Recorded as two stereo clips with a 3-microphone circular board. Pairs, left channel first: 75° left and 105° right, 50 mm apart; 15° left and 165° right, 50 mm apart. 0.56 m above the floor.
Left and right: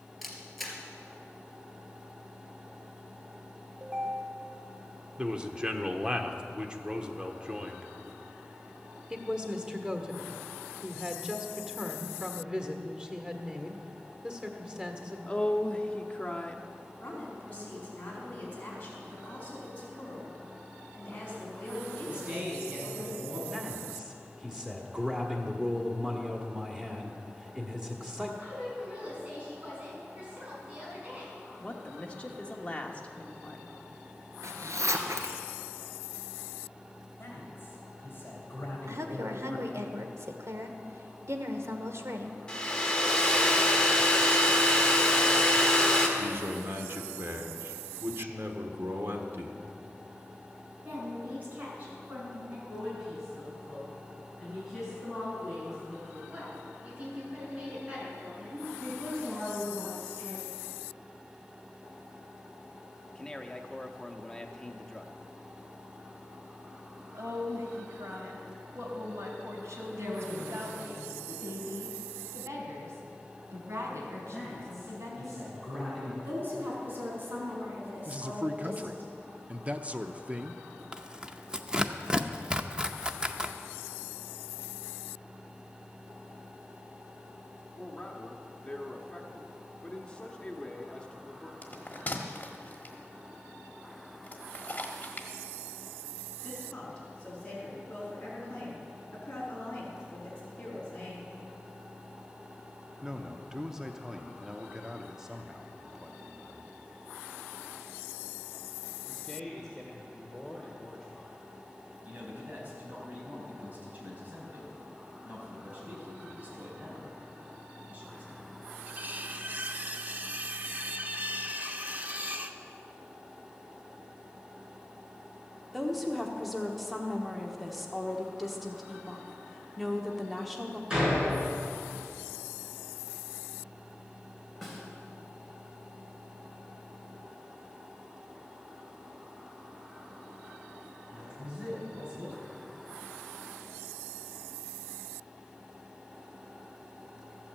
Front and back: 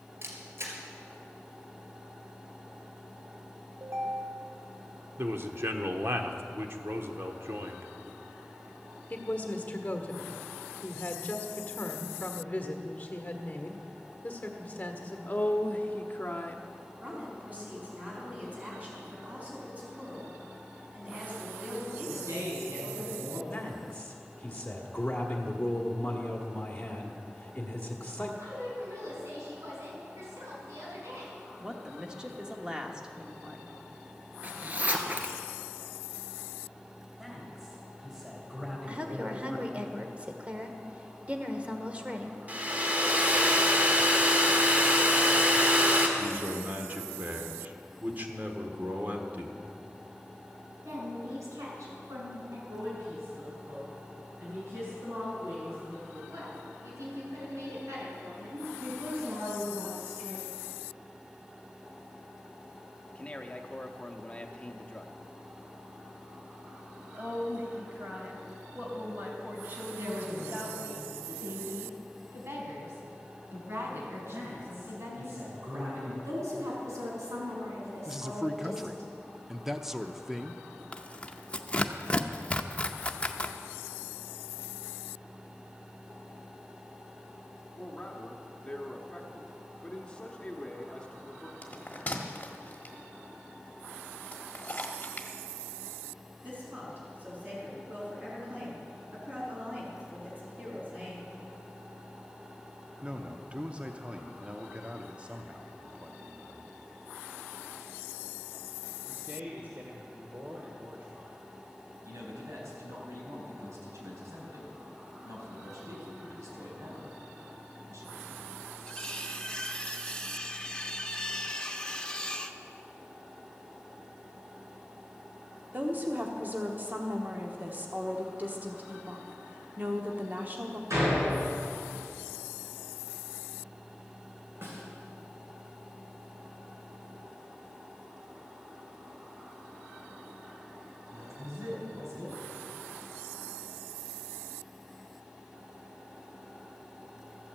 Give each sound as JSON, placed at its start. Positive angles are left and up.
{"t": 0.2, "sound": "a camera shutter", "azimuth_deg": 160, "distance_m": 2.5}
{"t": 3.8, "sound": "a ringtone", "azimuth_deg": -170, "distance_m": 1.7}
{"t": 5.2, "sound": "a man speaking", "azimuth_deg": -170, "distance_m": 1.1}
{"t": 9.1, "sound": "a woman speaking", "azimuth_deg": -40, "distance_m": 1.5}
{"t": 15.3, "sound": "a woman speaking", "azimuth_deg": 25, "distance_m": 1.0}
{"t": 17.0, "sound": "a woman speaking", "azimuth_deg": 135, "distance_m": 5.0}
{"t": 22.1, "sound": "a man speaking", "azimuth_deg": -170, "distance_m": 5.0}
{"t": 23.5, "sound": "a man speaking", "azimuth_deg": -40, "distance_m": 1.6}
{"t": 28.4, "sound": "a woman speaking", "azimuth_deg": -170, "distance_m": 6.0}
{"t": 31.6, "sound": "a woman speaking", "azimuth_deg": 130, "distance_m": 1.3}
{"t": 34.4, "sound": "a zipper", "azimuth_deg": -110, "distance_m": 1.5}
{"t": 37.2, "sound": "a man speaking", "azimuth_deg": 115, "distance_m": 3.5}
{"t": 38.9, "sound": "a woman speaking", "azimuth_deg": -105, "distance_m": 1.3}
{"t": 42.5, "sound": "a hair dryer", "azimuth_deg": 145, "distance_m": 1.6}
{"t": 46.2, "sound": "a man speaking", "azimuth_deg": -120, "distance_m": 1.5}
{"t": 50.9, "sound": "a woman speaking", "azimuth_deg": -160, "distance_m": 6.0}
{"t": 52.7, "sound": "a woman speaking", "azimuth_deg": 175, "distance_m": 5.0}
{"t": 56.3, "sound": "a woman speaking", "azimuth_deg": -175, "distance_m": 6.5}
{"t": 58.8, "sound": "a woman speaking", "azimuth_deg": 150, "distance_m": 3.5}
{"t": 63.1, "sound": "a man speaking", "azimuth_deg": 15, "distance_m": 0.9}
{"t": 67.1, "sound": "a woman speaking", "azimuth_deg": -120, "distance_m": 3.5}
{"t": 70.0, "sound": "a woman speaking", "azimuth_deg": -130, "distance_m": 4.0}
{"t": 74.3, "sound": "a man speaking", "azimuth_deg": 160, "distance_m": 4.5}
{"t": 76.2, "sound": "a woman speaking", "azimuth_deg": -155, "distance_m": 5.0}
{"t": 78.0, "sound": "a man speaking", "azimuth_deg": -90, "distance_m": 0.6}
{"t": 80.9, "sound": "tearing paper", "azimuth_deg": -40, "distance_m": 0.6}
{"t": 87.8, "sound": "a man speaking", "azimuth_deg": 40, "distance_m": 1.3}
{"t": 91.6, "sound": "a bell", "azimuth_deg": 45, "distance_m": 1.3}
{"t": 96.4, "sound": "a woman speaking", "azimuth_deg": 140, "distance_m": 5.0}
{"t": 103.0, "sound": "a man speaking", "azimuth_deg": -170, "distance_m": 0.6}
{"t": 109.0, "sound": "a man speaking", "azimuth_deg": 155, "distance_m": 1.4}
{"t": 112.0, "sound": "a man speaking", "azimuth_deg": -160, "distance_m": 4.0}
{"t": 118.9, "sound": "cutlery clinking", "azimuth_deg": -55, "distance_m": 0.7}
{"t": 125.7, "sound": "a woman speaking", "azimuth_deg": 165, "distance_m": 1.3}
{"t": 130.9, "sound": "a door slam", "azimuth_deg": 180, "distance_m": 5.5}
{"t": 134.6, "sound": "a snare drum", "azimuth_deg": 160, "distance_m": 3.0}
{"t": 141.1, "sound": "a man speaking", "azimuth_deg": -175, "distance_m": 5.0}